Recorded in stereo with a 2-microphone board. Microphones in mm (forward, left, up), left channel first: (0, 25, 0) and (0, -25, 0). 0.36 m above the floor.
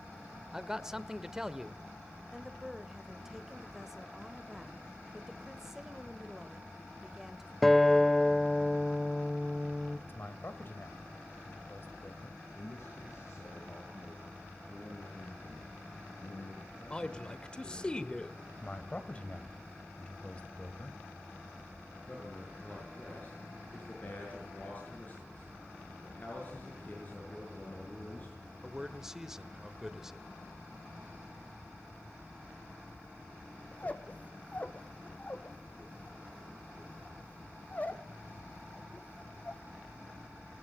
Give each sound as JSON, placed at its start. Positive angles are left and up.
{"t": 0.5, "sound": "a man speaking", "side_deg": -10, "distance_m": 1.0}
{"t": 2.3, "sound": "a woman speaking", "side_deg": -10, "distance_m": 1.2}
{"t": 7.6, "sound": "a guitar", "side_deg": 0, "distance_m": 0.7}
{"t": 10.1, "sound": "a man speaking", "side_deg": 45, "distance_m": 1.7}
{"t": 12.6, "sound": "a man speaking", "side_deg": 70, "distance_m": 7.5}
{"t": 16.9, "sound": "a man speaking", "side_deg": 20, "distance_m": 1.2}
{"t": 18.6, "sound": "a man speaking", "side_deg": 25, "distance_m": 1.8}
{"t": 22.1, "sound": "a man speaking", "side_deg": 35, "distance_m": 6.0}
{"t": 28.6, "sound": "a man speaking", "side_deg": -10, "distance_m": 1.0}
{"t": 33.7, "sound": "a squeak", "side_deg": 30, "distance_m": 1.4}